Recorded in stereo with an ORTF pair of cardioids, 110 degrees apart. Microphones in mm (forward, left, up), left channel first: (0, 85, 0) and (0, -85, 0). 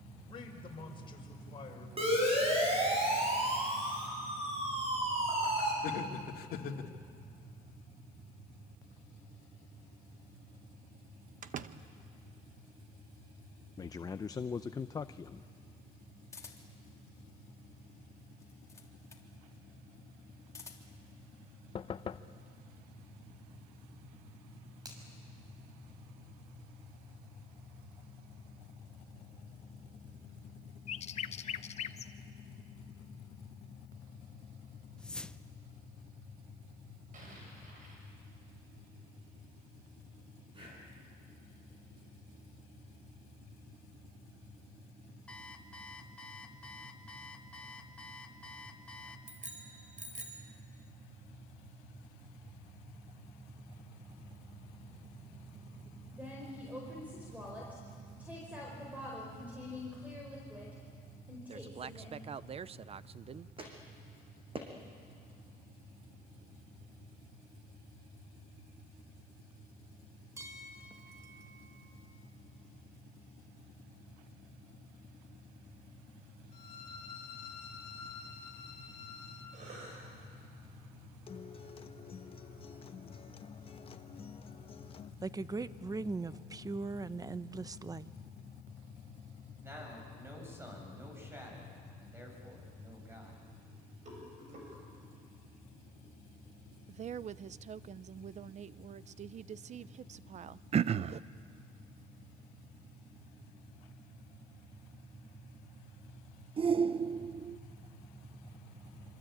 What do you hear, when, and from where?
0.3 s a man speaking: 30° left, 6 m
2.0 s a siren: 35° right, 9 m
5.8 s laughter: 60° left, 2.5 m
11.4 s a door slam: 50° right, 1.0 m
13.8 s a man speaking: 20° left, 0.6 m
16.3 s a camera shutter: 15° left, 3.5 m
21.8 s knocking: 30° left, 0.7 m
24.9 s a finger snap: 25° right, 5.5 m
30.9 s a bird: 40° left, 0.9 m
35.0 s a whoosh: 5° left, 0.6 m
37.1 s an explosion: 50° right, 8.5 m
40.5 s breathing: 30° right, 9 m
45.3 s an alarm clock: 5° left, 1.8 m
49.3 s a bicycle bell: 50° right, 4 m
56.1 s a woman speaking: 10° right, 5 m
61.5 s a man speaking: 35° right, 0.6 m
63.6 s footsteps: 35° right, 4.5 m
70.4 s a bell: 20° right, 2.5 m
76.5 s a violin: 40° left, 8 m
79.5 s a cough: 45° right, 7.5 m
81.3 s a guitar: 35° left, 1.1 m
85.2 s a woman speaking: 20° right, 0.8 m
89.6 s a man speaking: 15° right, 8.5 m
94.0 s a rattle: 45° right, 7.5 m
96.9 s a woman speaking: 45° right, 0.6 m
100.7 s throat clearing: 40° right, 0.5 m
106.6 s a shout: 30° right, 0.8 m